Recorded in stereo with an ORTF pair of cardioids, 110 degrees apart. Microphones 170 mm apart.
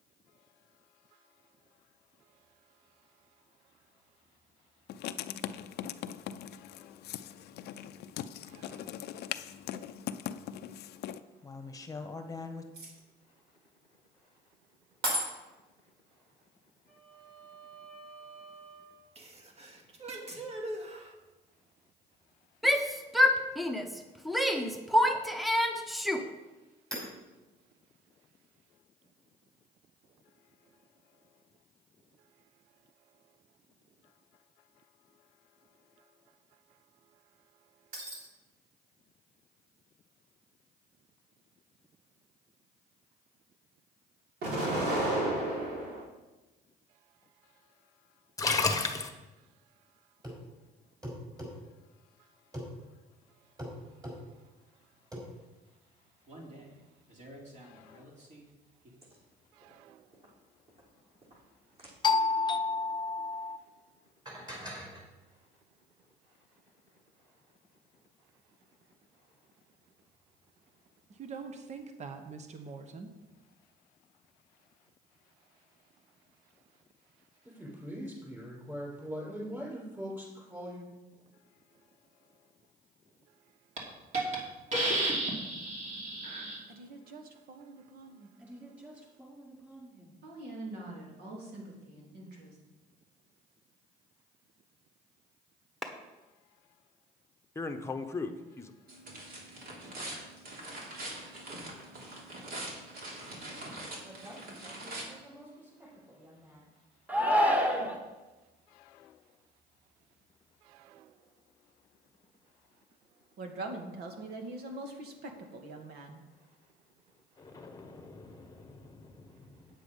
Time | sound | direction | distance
4.9 | writing | 70° left | 0.5 m
11.4 | a woman speaking | 20° left | 1.2 m
12.7 | a dropped coin | 65° right | 3.5 m
15.0 | breaking glass | 65° right | 4 m
16.9 | a violin | 40° right | 6 m
19.1 | a sneeze | 35° right | 2 m
22.6 | a shout | straight ahead | 1.0 m
26.9 | hammering | 20° right | 4.5 m
37.9 | breaking glass | 60° right | 3 m
44.4 | an explosion | 70° right | 4 m
48.4 | a splash | 20° left | 1.1 m
50.2 | a thud | 20° right | 4.5 m
56.3 | a man speaking | 45° right | 3.5 m
59.0 | footsteps | 35° right | 5.5 m
62.0 | a doorbell | 25° left | 0.6 m
64.2 | dishes clattering | 25° right | 4.5 m
71.1 | a woman speaking | 40° right | 1.0 m
77.5 | a man speaking | 15° right | 6 m
83.8 | a hiss | 45° right | 2.5 m
86.7 | a woman speaking | 60° right | 1.5 m
88.4 | a woman speaking | 10° right | 4.5 m
90.2 | a woman speaking | 65° right | 3.5 m
95.8 | a clap | straight ahead | 1.3 m
97.5 | a man speaking | 15° left | 1.0 m
98.9 | tearing paper | 55° right | 3.5 m
104.0 | a woman speaking | 15° right | 6 m
107.1 | a shout | 10° right | 1.7 m
113.4 | a woman speaking | 70° right | 1.8 m
117.4 | an explosion | 20° left | 1.1 m